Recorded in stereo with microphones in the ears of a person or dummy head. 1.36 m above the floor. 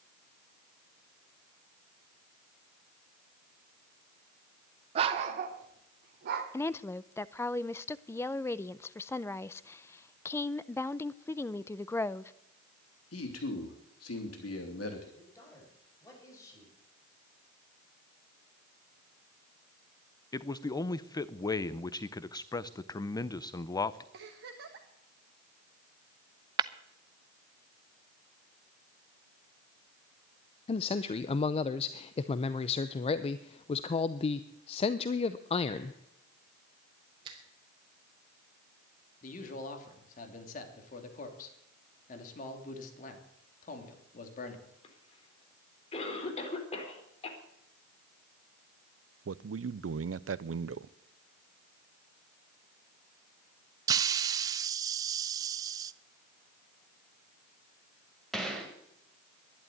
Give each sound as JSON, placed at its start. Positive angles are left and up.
{"t": 5.0, "sound": "a dog barking", "side_deg": -40, "distance_m": 1.2}
{"t": 6.5, "sound": "a woman speaking", "side_deg": 10, "distance_m": 0.5}
{"t": 13.1, "sound": "a man speaking", "side_deg": 80, "distance_m": 3.0}
{"t": 15.2, "sound": "a man speaking", "side_deg": 15, "distance_m": 7.0}
{"t": 20.3, "sound": "a man speaking", "side_deg": 20, "distance_m": 0.6}
{"t": 24.1, "sound": "a giggle", "side_deg": -65, "distance_m": 1.9}
{"t": 26.6, "sound": "breaking glass", "side_deg": -30, "distance_m": 0.6}
{"t": 30.7, "sound": "a man speaking", "side_deg": 35, "distance_m": 0.5}
{"t": 37.2, "sound": "a finger snap", "side_deg": -35, "distance_m": 3.0}
{"t": 39.2, "sound": "a man speaking", "side_deg": 50, "distance_m": 3.0}
{"t": 44.8, "sound": "a cough", "side_deg": 35, "distance_m": 4.0}
{"t": 49.2, "sound": "a man speaking", "side_deg": -70, "distance_m": 0.6}
{"t": 53.9, "sound": "a hiss", "side_deg": -20, "distance_m": 0.5}
{"t": 58.3, "sound": "a gunshot", "side_deg": 0, "distance_m": 1.4}